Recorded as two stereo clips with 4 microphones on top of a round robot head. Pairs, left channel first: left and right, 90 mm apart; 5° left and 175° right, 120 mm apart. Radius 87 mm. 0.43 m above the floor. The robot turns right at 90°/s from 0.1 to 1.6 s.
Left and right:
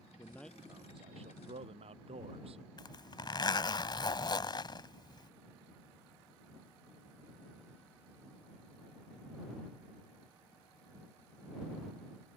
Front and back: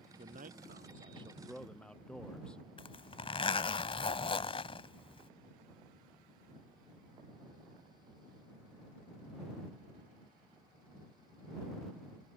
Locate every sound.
0.2 s a man speaking: 150° left; by 2.6 s 80° right
2.8 s a zipper: 50° left